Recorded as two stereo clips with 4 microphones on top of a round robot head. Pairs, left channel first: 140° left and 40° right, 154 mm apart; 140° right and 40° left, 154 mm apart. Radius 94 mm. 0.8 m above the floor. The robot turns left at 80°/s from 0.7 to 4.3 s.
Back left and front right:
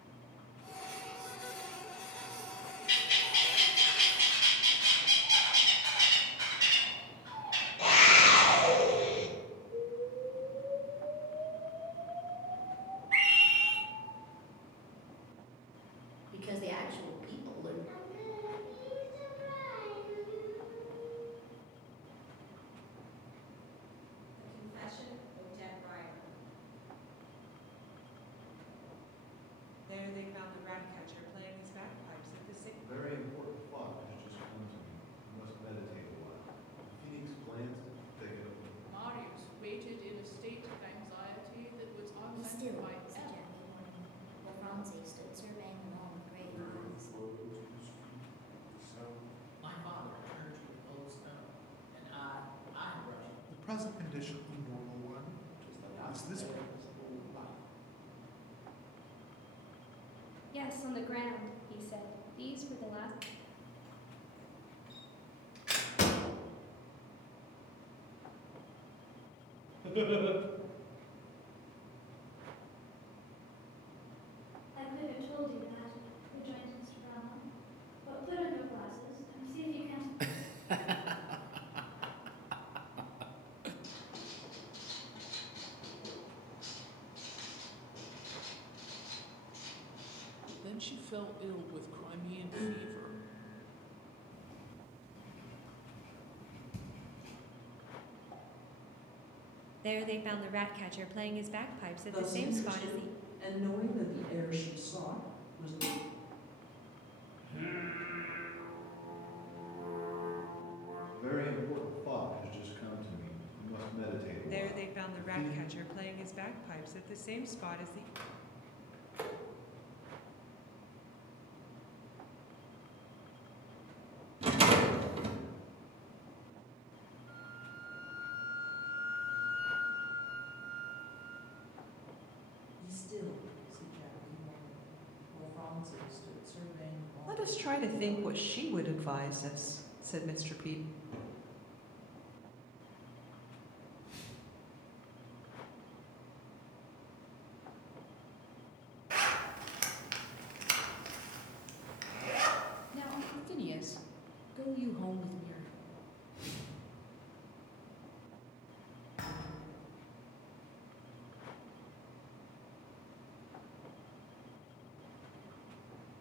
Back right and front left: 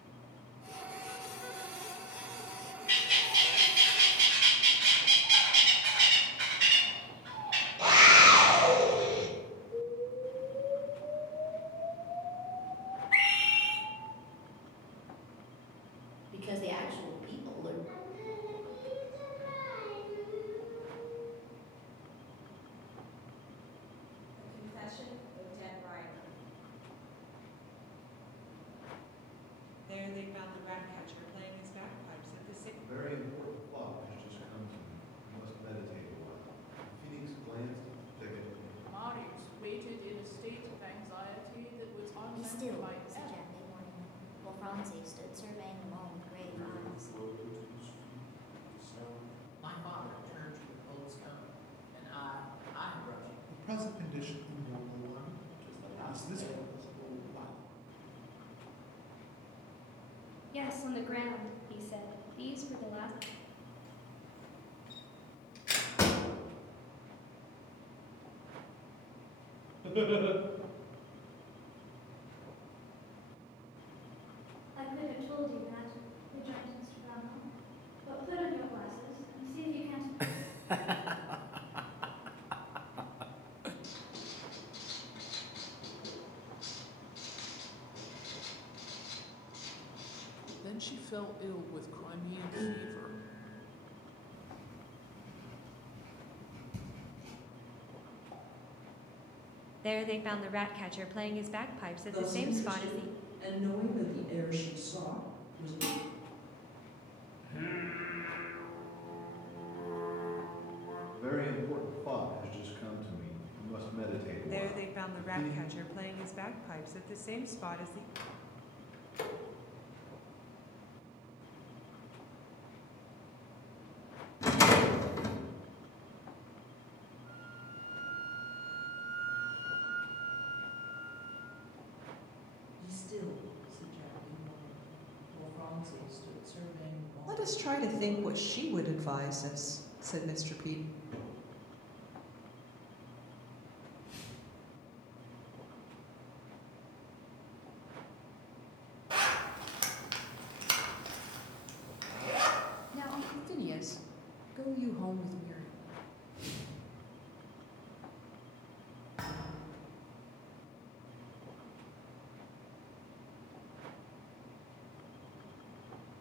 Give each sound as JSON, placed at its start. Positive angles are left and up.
{"t": 2.9, "sound": "a bird", "azimuth_deg": 145, "distance_m": 1.3}
{"t": 7.8, "sound": "a scream", "azimuth_deg": 95, "distance_m": 1.5}
{"t": 9.7, "sound": "an explosion", "azimuth_deg": -55, "distance_m": 1.0}
{"t": 13.1, "sound": "a scream", "azimuth_deg": -80, "distance_m": 1.5}
{"t": 16.3, "sound": "a woman speaking", "azimuth_deg": -5, "distance_m": 1.7}
{"t": 17.9, "sound": "singing", "azimuth_deg": 50, "distance_m": 2.5}
{"t": 24.4, "sound": "a woman speaking", "azimuth_deg": -35, "distance_m": 1.1}
{"t": 29.9, "sound": "a woman speaking", "azimuth_deg": 10, "distance_m": 1.1}
{"t": 32.8, "sound": "a man speaking", "azimuth_deg": 70, "distance_m": 2.5}
{"t": 38.9, "sound": "a woman speaking", "azimuth_deg": -35, "distance_m": 1.0}
{"t": 42.4, "sound": "a woman speaking", "azimuth_deg": -45, "distance_m": 0.9}
{"t": 46.4, "sound": "a man speaking", "azimuth_deg": -150, "distance_m": 1.3}
{"t": 49.6, "sound": "a man speaking", "azimuth_deg": -75, "distance_m": 1.7}
{"t": 53.5, "sound": "a man speaking", "azimuth_deg": 50, "distance_m": 0.9}
{"t": 55.5, "sound": "a woman speaking", "azimuth_deg": 10, "distance_m": 1.6}
{"t": 60.5, "sound": "a woman speaking", "azimuth_deg": -170, "distance_m": 1.0}
{"t": 63.2, "sound": "a camera shutter", "azimuth_deg": -125, "distance_m": 1.9}
{"t": 66.0, "sound": "a pop", "azimuth_deg": 155, "distance_m": 0.5}
{"t": 69.8, "sound": "laughter", "azimuth_deg": 0, "distance_m": 1.2}
{"t": 74.8, "sound": "a woman speaking", "azimuth_deg": 80, "distance_m": 2.0}
{"t": 80.2, "sound": "laughter", "azimuth_deg": -35, "distance_m": 0.5}
{"t": 83.8, "sound": "writing", "azimuth_deg": -150, "distance_m": 1.8}
{"t": 90.6, "sound": "a woman speaking", "azimuth_deg": -85, "distance_m": 0.5}
{"t": 92.5, "sound": "a piano", "azimuth_deg": 30, "distance_m": 2.5}
{"t": 94.3, "sound": "writing", "azimuth_deg": 90, "distance_m": 2.0}
{"t": 98.3, "sound": "a pop", "azimuth_deg": 175, "distance_m": 0.8}
{"t": 99.8, "sound": "a woman speaking", "azimuth_deg": -45, "distance_m": 0.5}
{"t": 102.1, "sound": "a woman speaking", "azimuth_deg": 45, "distance_m": 1.7}
{"t": 105.8, "sound": "dishes clattering", "azimuth_deg": 75, "distance_m": 2.5}
{"t": 107.4, "sound": "singing", "azimuth_deg": -80, "distance_m": 0.7}
{"t": 111.2, "sound": "a man speaking", "azimuth_deg": 135, "distance_m": 0.9}
{"t": 114.5, "sound": "a woman speaking", "azimuth_deg": 145, "distance_m": 0.6}
{"t": 118.2, "sound": "a microwave", "azimuth_deg": -115, "distance_m": 0.8}
{"t": 124.4, "sound": "a rattle", "azimuth_deg": -75, "distance_m": 0.7}
{"t": 127.3, "sound": "a flute", "azimuth_deg": 85, "distance_m": 1.3}
{"t": 132.8, "sound": "a woman speaking", "azimuth_deg": 35, "distance_m": 2.0}
{"t": 137.3, "sound": "a woman speaking", "azimuth_deg": 20, "distance_m": 0.7}
{"t": 140.9, "sound": "a cupboard door", "azimuth_deg": 25, "distance_m": 3.0}
{"t": 144.0, "sound": "a whoosh", "azimuth_deg": -165, "distance_m": 1.8}
{"t": 149.1, "sound": "a zipper", "azimuth_deg": -15, "distance_m": 0.8}
{"t": 152.9, "sound": "a woman speaking", "azimuth_deg": 160, "distance_m": 0.8}
{"t": 156.3, "sound": "a whoosh", "azimuth_deg": 75, "distance_m": 2.5}
{"t": 159.2, "sound": "a thud", "azimuth_deg": 125, "distance_m": 0.7}